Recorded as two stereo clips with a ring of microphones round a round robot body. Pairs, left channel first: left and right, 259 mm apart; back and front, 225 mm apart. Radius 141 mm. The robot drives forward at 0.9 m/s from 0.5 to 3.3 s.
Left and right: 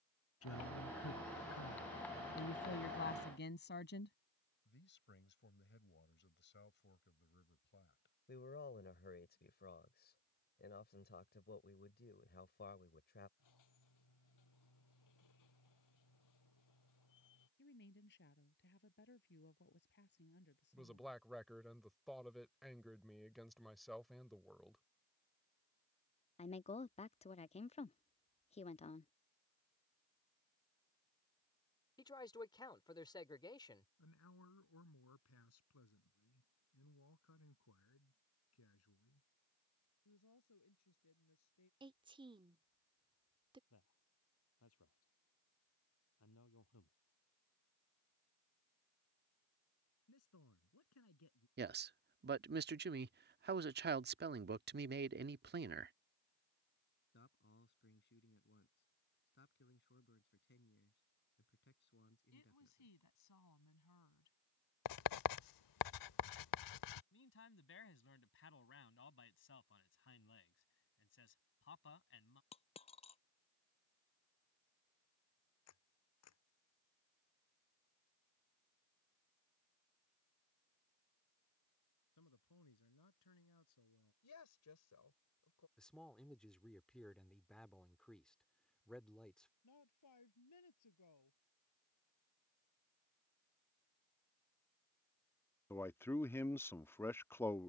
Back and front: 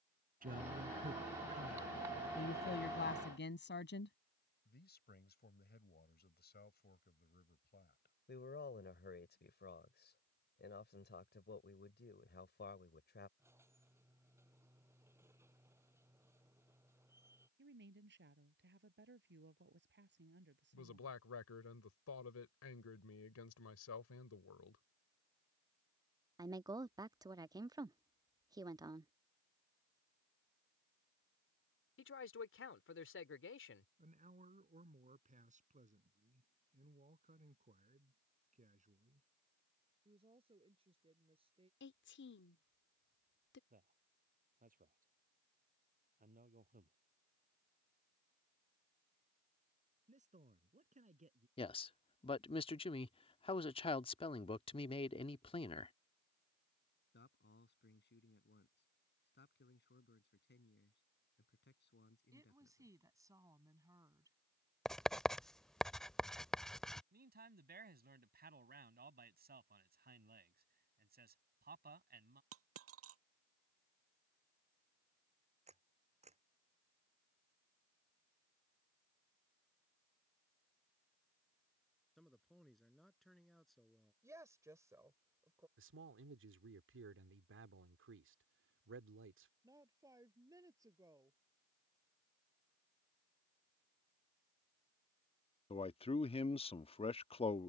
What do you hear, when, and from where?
0.4 s a man speaking: 50° left; by 1.9 s 60° left
2.4 s a woman speaking: 135° left; by 4.2 s 140° left
4.7 s a man speaking: 135° left
8.3 s a man speaking: 140° left
13.4 s a squeak: 80° left
17.6 s a woman speaking: 40° left
20.7 s a man speaking: straight behind
26.4 s a woman speaking: 55° left
32.0 s a man speaking: 165° left
34.0 s a man speaking: 55° left
40.0 s a woman speaking: 65° left
41.8 s a woman speaking: 160° right
43.7 s a man speaking: 55° left
50.1 s a man speaking: 60° left
51.6 s a man speaking: 120° right
57.1 s a man speaking: 140° left
62.3 s a woman speaking: 75° left
64.8 s writing: 90° left
67.1 s a man speaking: 45° left
72.5 s a dropped coin: 20° left
75.7 s a camera shutter: 60° left
82.2 s a man speaking: 90° left
84.2 s a woman speaking: 75° left
85.8 s a man speaking: 5° left
89.6 s a woman speaking: 75° left
95.7 s a man speaking: 160° left